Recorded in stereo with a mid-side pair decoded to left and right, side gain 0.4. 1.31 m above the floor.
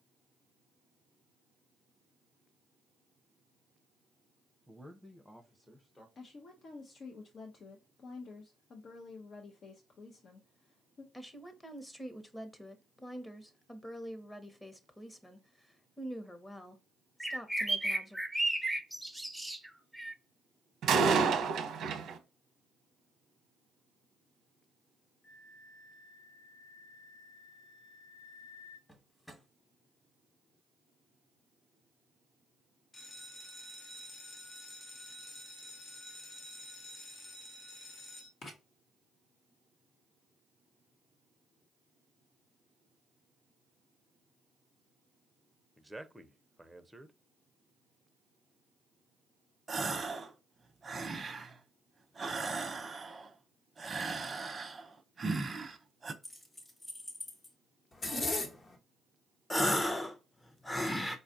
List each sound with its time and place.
4.7 s a man speaking: 15° right, 0.7 m; by 6.0 s 40° left, 1.2 m
6.2 s a woman speaking: 60° left, 0.7 m
11.1 s a woman speaking: 20° left, 0.9 m
17.2 s a bird: 5° left, 0.6 m
20.8 s a door slam: 70° right, 0.7 m
25.2 s a flute: 45° left, 0.8 m
28.9 s a drawer: 25° left, 1.4 m
32.9 s a bell: 30° left, 1.0 m
38.4 s writing: 60° left, 1.2 m
45.8 s a man speaking: 5° right, 0.6 m
49.7 s a gasp: 30° right, 0.7 m
56.2 s keys jangling: 25° left, 1.1 m
57.9 s a zipper: 45° left, 1.1 m
59.5 s a gasp: 20° left, 0.7 m